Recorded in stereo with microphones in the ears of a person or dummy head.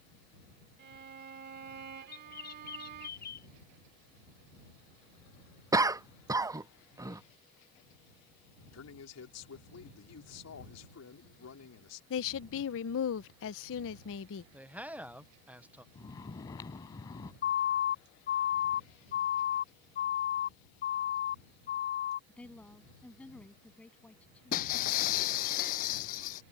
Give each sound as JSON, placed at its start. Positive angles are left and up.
{"t": 0.8, "sound": "a violin", "side_deg": -55}
{"t": 2.1, "sound": "a bird", "side_deg": 50}
{"t": 5.7, "sound": "a cough", "side_deg": -15}
{"t": 8.7, "sound": "a man speaking", "side_deg": 80}
{"t": 12.1, "sound": "a woman speaking", "side_deg": 75}
{"t": 14.5, "sound": "a man speaking", "side_deg": -10}
{"t": 15.9, "sound": "snoring", "side_deg": 20}
{"t": 17.4, "sound": "a siren", "side_deg": 50}
{"t": 22.3, "sound": "a woman speaking", "side_deg": 5}
{"t": 24.5, "sound": "breaking glass", "side_deg": 45}